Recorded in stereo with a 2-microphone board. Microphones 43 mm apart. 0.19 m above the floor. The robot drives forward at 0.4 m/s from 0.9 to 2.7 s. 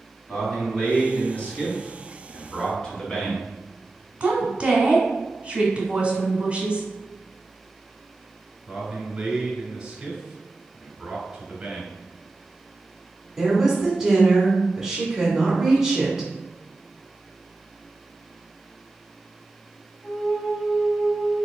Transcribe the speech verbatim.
Having laid in the skiff and brought to the bank. "Don't dare!" shrieked a voice from the bushes. Having laid in the skiff and brought to the bank. There was the dinner, but she could not reach it.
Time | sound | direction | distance
0.3 | a man speaking | 30° left (ahead or behind) | 1.3 m
4.2 | a woman speaking | 25° right (ahead or behind) | 1.2 m
8.7 | a man speaking | 10° right (ahead or behind) | 1.5 m
13.4 | a woman speaking | 5° right (ahead or behind) | 1.3 m
20.0 | a flute | 20° left (ahead or behind) | 1.1 m